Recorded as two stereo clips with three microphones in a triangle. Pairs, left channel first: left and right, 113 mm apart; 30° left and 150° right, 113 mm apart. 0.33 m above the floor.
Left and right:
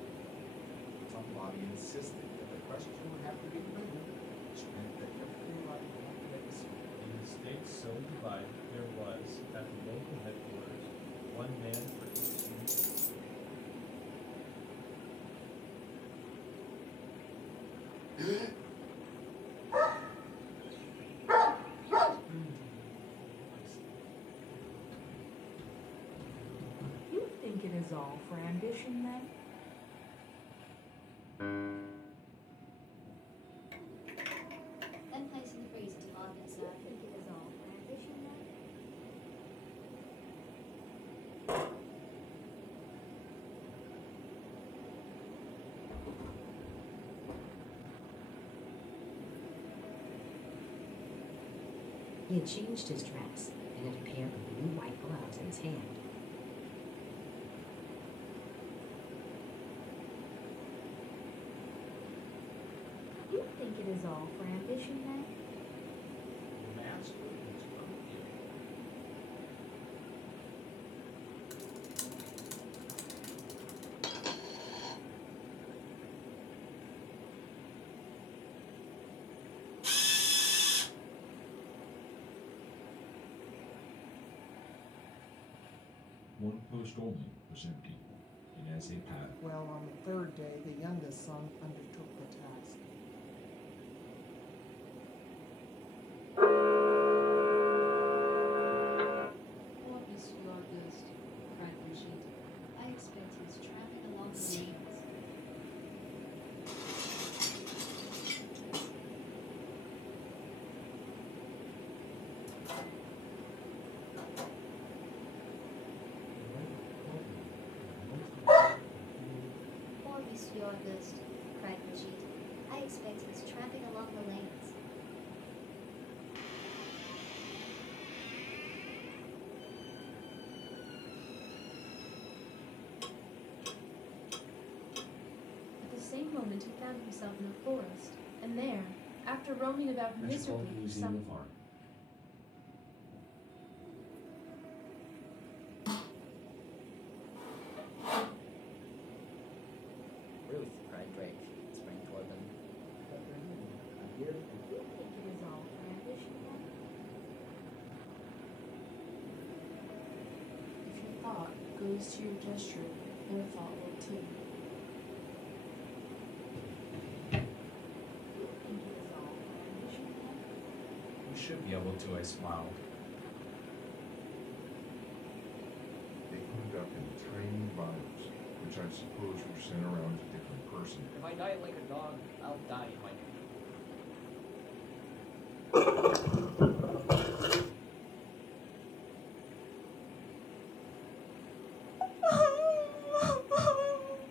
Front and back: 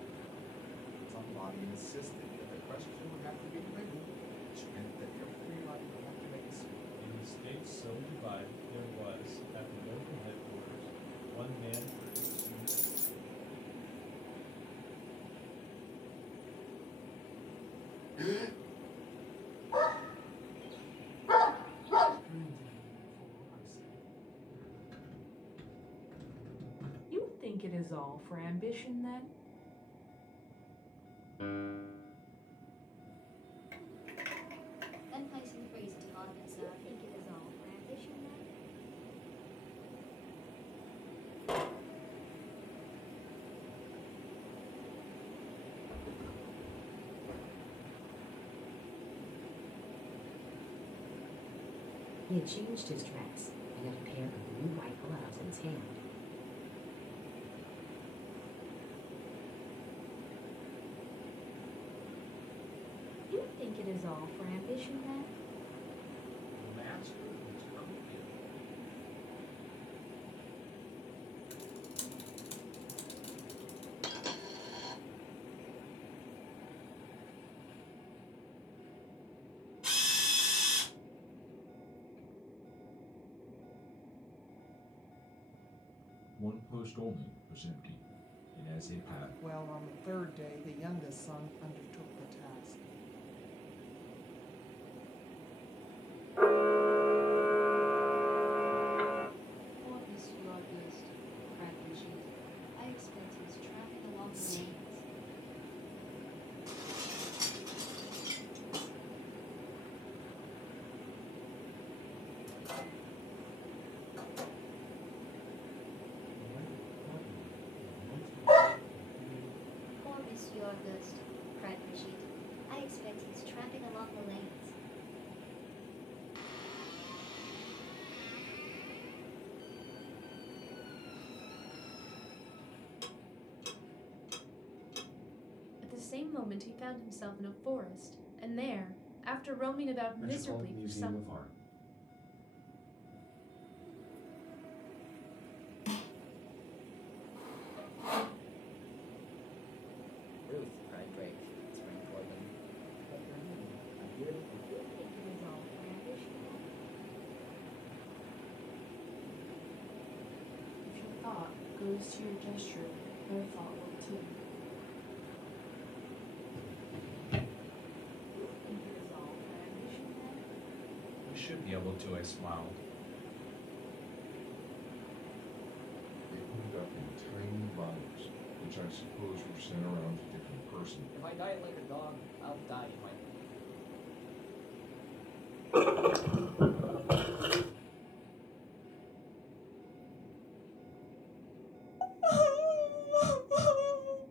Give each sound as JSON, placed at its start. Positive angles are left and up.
{"t": 1.1, "sound": "a man speaking", "azimuth_deg": 5, "distance_m": 1.2}
{"t": 7.0, "sound": "a man speaking", "azimuth_deg": -160, "distance_m": 1.7}
{"t": 11.7, "sound": "a dropped coin", "azimuth_deg": -30, "distance_m": 0.9}
{"t": 18.2, "sound": "a gasp", "azimuth_deg": -45, "distance_m": 1.8}
{"t": 19.7, "sound": "a dog barking", "azimuth_deg": -25, "distance_m": 1.2}
{"t": 22.2, "sound": "a man speaking", "azimuth_deg": -45, "distance_m": 2.5}
{"t": 24.5, "sound": "cutlery clinking", "azimuth_deg": 130, "distance_m": 2.5}
{"t": 27.1, "sound": "a woman speaking", "azimuth_deg": 85, "distance_m": 1.1}
{"t": 31.4, "sound": "a piano", "azimuth_deg": 20, "distance_m": 0.7}
{"t": 33.7, "sound": "typing on a keyboard", "azimuth_deg": -85, "distance_m": 1.5}
{"t": 35.1, "sound": "a woman speaking", "azimuth_deg": 125, "distance_m": 3.5}
{"t": 36.6, "sound": "a woman speaking", "azimuth_deg": 110, "distance_m": 0.9}
{"t": 41.5, "sound": "knocking", "azimuth_deg": -50, "distance_m": 0.6}
{"t": 45.9, "sound": "a thud", "azimuth_deg": 105, "distance_m": 2.5}
{"t": 52.3, "sound": "a woman speaking", "azimuth_deg": 160, "distance_m": 0.9}
{"t": 63.3, "sound": "a woman speaking", "azimuth_deg": 130, "distance_m": 1.1}
{"t": 66.5, "sound": "a man speaking", "azimuth_deg": 105, "distance_m": 3.5}
{"t": 71.5, "sound": "typing on a keyboard", "azimuth_deg": -5, "distance_m": 1.1}
{"t": 74.0, "sound": "a dropped coin", "azimuth_deg": 150, "distance_m": 1.5}
{"t": 79.8, "sound": "a drill", "azimuth_deg": -65, "distance_m": 3.0}
{"t": 86.4, "sound": "a man speaking", "azimuth_deg": 95, "distance_m": 3.5}
{"t": 89.4, "sound": "a woman speaking", "azimuth_deg": 110, "distance_m": 0.9}
{"t": 96.4, "sound": "a camera shutter", "azimuth_deg": -70, "distance_m": 1.2}
{"t": 99.8, "sound": "a woman speaking", "azimuth_deg": 110, "distance_m": 3.5}
{"t": 104.3, "sound": "whispering", "azimuth_deg": -105, "distance_m": 2.0}
{"t": 106.7, "sound": "dishes clattering", "azimuth_deg": 150, "distance_m": 2.0}
{"t": 112.5, "sound": "a microwave", "azimuth_deg": 115, "distance_m": 3.0}
{"t": 116.3, "sound": "a man speaking", "azimuth_deg": 140, "distance_m": 2.5}
{"t": 118.5, "sound": "a dog barking", "azimuth_deg": 60, "distance_m": 1.0}
{"t": 120.0, "sound": "a woman speaking", "azimuth_deg": -45, "distance_m": 1.4}
{"t": 126.3, "sound": "a squeak", "azimuth_deg": 80, "distance_m": 0.7}
{"t": 133.0, "sound": "ticking", "azimuth_deg": 95, "distance_m": 2.5}
{"t": 135.8, "sound": "a woman speaking", "azimuth_deg": -60, "distance_m": 1.2}
{"t": 140.2, "sound": "a man speaking", "azimuth_deg": -80, "distance_m": 3.0}
{"t": 145.9, "sound": "a snare drum", "azimuth_deg": 40, "distance_m": 0.5}
{"t": 147.3, "sound": "sawing", "azimuth_deg": 100, "distance_m": 3.0}
{"t": 150.5, "sound": "a man speaking", "azimuth_deg": 65, "distance_m": 0.8}
{"t": 153.1, "sound": "a man speaking", "azimuth_deg": -100, "distance_m": 1.1}
{"t": 154.7, "sound": "a woman speaking", "azimuth_deg": 135, "distance_m": 1.1}
{"t": 160.8, "sound": "a woman speaking", "azimuth_deg": -45, "distance_m": 1.9}
{"t": 166.6, "sound": "a drawer", "azimuth_deg": 80, "distance_m": 1.8}
{"t": 168.3, "sound": "a woman speaking", "azimuth_deg": 110, "distance_m": 2.0}
{"t": 171.3, "sound": "a man speaking", "azimuth_deg": 140, "distance_m": 1.3}
{"t": 176.3, "sound": "a man speaking", "azimuth_deg": -150, "distance_m": 1.4}
{"t": 181.1, "sound": "a man speaking", "azimuth_deg": -20, "distance_m": 1.3}
{"t": 185.7, "sound": "writing", "azimuth_deg": 140, "distance_m": 0.6}
{"t": 192.0, "sound": "crying", "azimuth_deg": 10, "distance_m": 0.6}